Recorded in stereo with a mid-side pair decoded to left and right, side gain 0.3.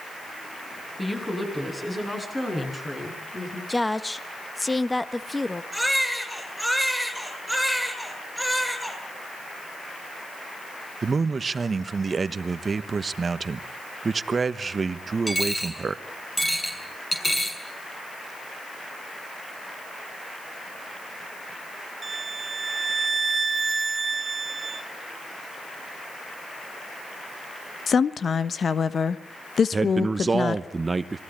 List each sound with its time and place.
1.0 s a woman speaking: 20° left, 10 m; by 3.6 s 30° left, 12.5 m
3.7 s a woman speaking: 20° left, 1.7 m
5.7 s a baby crying: straight ahead, 10 m
11.0 s a man speaking: 50° right, 1.2 m
15.3 s a dropped coin: 20° left, 6 m
22.0 s a violin: 45° right, 1.4 m
27.9 s a woman speaking: 60° left, 1.2 m
29.7 s a man speaking: 40° right, 1.1 m